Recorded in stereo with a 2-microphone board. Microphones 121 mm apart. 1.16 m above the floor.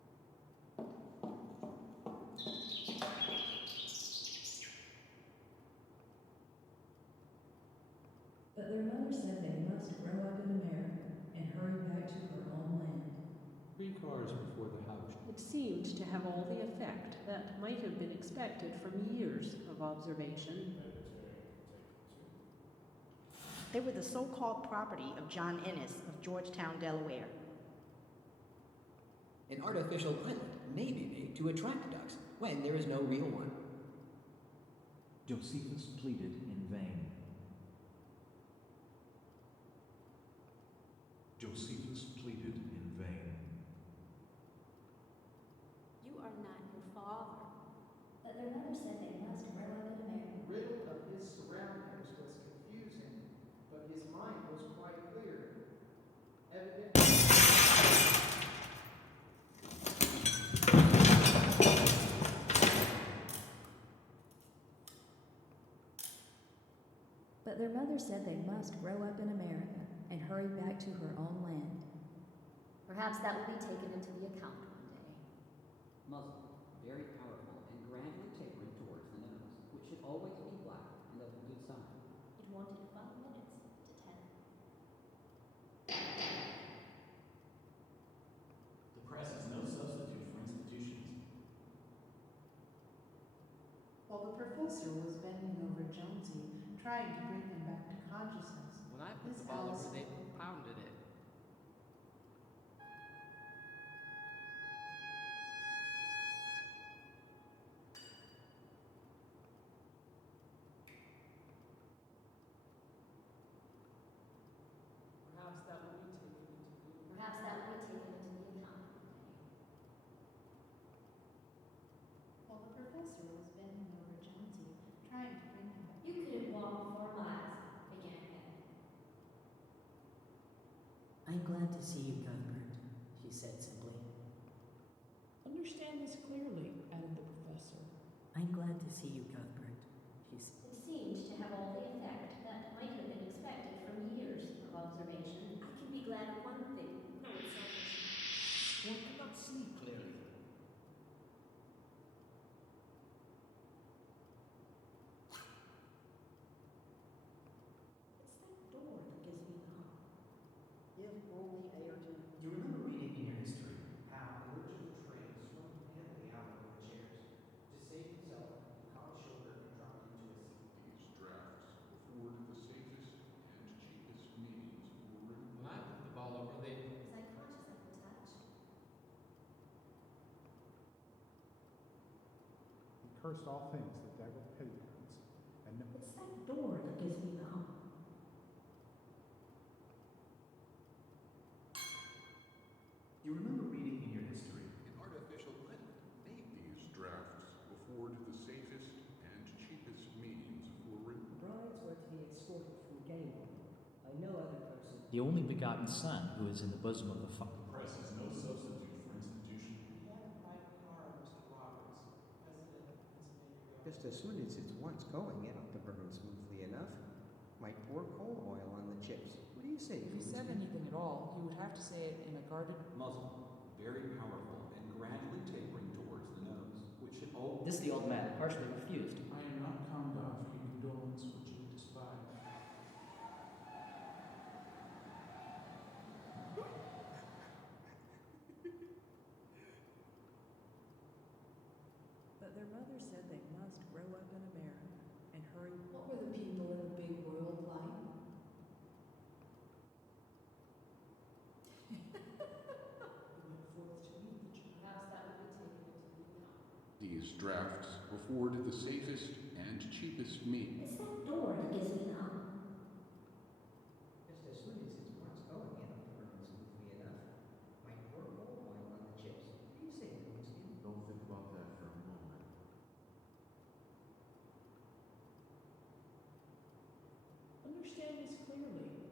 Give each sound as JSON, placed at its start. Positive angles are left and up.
{"t": 0.8, "sound": "running footsteps", "side_deg": 10, "distance_m": 1.5}
{"t": 2.4, "sound": "a bird", "side_deg": 30, "distance_m": 1.3}
{"t": 8.6, "sound": "a woman speaking", "side_deg": -65, "distance_m": 3.5}
{"t": 13.8, "sound": "a man speaking", "side_deg": 60, "distance_m": 1.1}
{"t": 15.2, "sound": "a woman speaking", "side_deg": -25, "distance_m": 0.7}
{"t": 20.8, "sound": "tearing paper", "side_deg": 50, "distance_m": 2.0}
{"t": 23.7, "sound": "a woman speaking", "side_deg": -10, "distance_m": 0.6}
{"t": 29.5, "sound": "a man speaking", "side_deg": -60, "distance_m": 0.6}
{"t": 35.3, "sound": "a man speaking", "side_deg": -10, "distance_m": 0.6}
{"t": 41.4, "sound": "a man speaking", "side_deg": 10, "distance_m": 1.6}
{"t": 46.0, "sound": "a woman speaking", "side_deg": 0, "distance_m": 1.0}
{"t": 48.2, "sound": "a woman speaking", "side_deg": 55, "distance_m": 3.5}
{"t": 50.3, "sound": "a woman speaking", "side_deg": -70, "distance_m": 3.0}
{"t": 57.0, "sound": "breaking glass", "side_deg": 70, "distance_m": 0.5}
{"t": 63.3, "sound": "a camera shutter", "side_deg": -65, "distance_m": 0.9}
{"t": 67.5, "sound": "a woman speaking", "side_deg": -30, "distance_m": 0.5}
{"t": 72.9, "sound": "a woman speaking", "side_deg": -25, "distance_m": 0.8}
{"t": 76.1, "sound": "a man speaking", "side_deg": 40, "distance_m": 0.7}
{"t": 82.4, "sound": "a woman speaking", "side_deg": -45, "distance_m": 1.4}
{"t": 85.9, "sound": "hammering", "side_deg": 75, "distance_m": 1.6}
{"t": 88.9, "sound": "a man speaking", "side_deg": 30, "distance_m": 3.5}
{"t": 94.1, "sound": "a woman speaking", "side_deg": -25, "distance_m": 2.0}
{"t": 98.9, "sound": "a man speaking", "side_deg": 10, "distance_m": 0.7}
{"t": 102.8, "sound": "a trumpet", "side_deg": -40, "distance_m": 0.9}
{"t": 107.9, "sound": "cutlery clinking", "side_deg": 30, "distance_m": 3.0}
{"t": 110.9, "sound": "a finger snap", "side_deg": -50, "distance_m": 1.8}
{"t": 115.2, "sound": "a woman speaking", "side_deg": 40, "distance_m": 1.8}
{"t": 117.1, "sound": "a woman speaking", "side_deg": -70, "distance_m": 3.0}
{"t": 122.5, "sound": "a woman speaking", "side_deg": 85, "distance_m": 1.9}
{"t": 126.0, "sound": "a woman speaking", "side_deg": 60, "distance_m": 3.0}
{"t": 131.3, "sound": "a man speaking", "side_deg": -35, "distance_m": 1.1}
{"t": 135.4, "sound": "a woman speaking", "side_deg": -75, "distance_m": 0.6}
{"t": 138.3, "sound": "a man speaking", "side_deg": 15, "distance_m": 0.7}
{"t": 140.6, "sound": "a woman speaking", "side_deg": 25, "distance_m": 3.0}
{"t": 145.6, "sound": "a woman speaking", "side_deg": -30, "distance_m": 1.7}
{"t": 147.2, "sound": "frying", "side_deg": 70, "distance_m": 1.8}
{"t": 148.8, "sound": "a man speaking", "side_deg": 45, "distance_m": 1.1}
{"t": 155.3, "sound": "a zipper", "side_deg": 30, "distance_m": 0.7}
{"t": 158.2, "sound": "a woman speaking", "side_deg": -60, "distance_m": 1.6}
{"t": 161.0, "sound": "a man speaking", "side_deg": 40, "distance_m": 1.3}
{"t": 162.4, "sound": "a man speaking", "side_deg": -45, "distance_m": 3.0}
{"t": 164.4, "sound": "a man speaking", "side_deg": -40, "distance_m": 2.5}
{"t": 170.7, "sound": "a man speaking", "side_deg": -55, "distance_m": 1.6}
{"t": 175.5, "sound": "a man speaking", "side_deg": 0, "distance_m": 2.5}
{"t": 177.0, "sound": "a woman speaking", "side_deg": 35, "distance_m": 3.0}
{"t": 183.0, "sound": "a man speaking", "side_deg": 25, "distance_m": 0.5}
{"t": 185.9, "sound": "a woman speaking", "side_deg": 35, "distance_m": 1.4}
{"t": 191.8, "sound": "a clink", "side_deg": -45, "distance_m": 0.9}
{"t": 193.2, "sound": "a man speaking", "side_deg": 20, "distance_m": 1.2}
{"t": 194.8, "sound": "a man speaking", "side_deg": 5, "distance_m": 1.3}
{"t": 196.5, "sound": "a man speaking", "side_deg": -20, "distance_m": 0.9}
{"t": 201.3, "sound": "a man speaking", "side_deg": -70, "distance_m": 0.7}
{"t": 205.1, "sound": "a man speaking", "side_deg": 40, "distance_m": 0.6}
{"t": 207.5, "sound": "a man speaking", "side_deg": -35, "distance_m": 2.5}
{"t": 209.9, "sound": "a woman speaking", "side_deg": -45, "distance_m": 3.0}
{"t": 213.8, "sound": "a man speaking", "side_deg": -25, "distance_m": 0.7}
{"t": 220.1, "sound": "a woman speaking", "side_deg": -35, "distance_m": 0.6}
{"t": 222.9, "sound": "a man speaking", "side_deg": -35, "distance_m": 1.4}
{"t": 227.6, "sound": "a man speaking", "side_deg": 85, "distance_m": 0.9}
{"t": 229.3, "sound": "a woman speaking", "side_deg": 45, "distance_m": 2.5}
{"t": 232.3, "sound": "a bird", "side_deg": 30, "distance_m": 3.0}
{"t": 236.6, "sound": "a giggle", "side_deg": -20, "distance_m": 0.5}
{"t": 242.4, "sound": "a woman speaking", "side_deg": -20, "distance_m": 0.7}
{"t": 245.9, "sound": "a woman speaking", "side_deg": -70, "distance_m": 2.0}
{"t": 251.6, "sound": "a giggle", "side_deg": -25, "distance_m": 0.9}
{"t": 253.3, "sound": "a woman speaking", "side_deg": -75, "distance_m": 1.6}
{"t": 254.7, "sound": "a woman speaking", "side_deg": -80, "distance_m": 3.0}
{"t": 257.0, "sound": "a man speaking", "side_deg": -40, "distance_m": 0.7}
{"t": 260.8, "sound": "a woman speaking", "side_deg": 50, "distance_m": 1.6}
{"t": 264.3, "sound": "a man speaking", "side_deg": 10, "distance_m": 4.0}
{"t": 270.8, "sound": "a man speaking", "side_deg": -40, "distance_m": 0.8}
{"t": 277.6, "sound": "a woman speaking", "side_deg": 75, "distance_m": 1.0}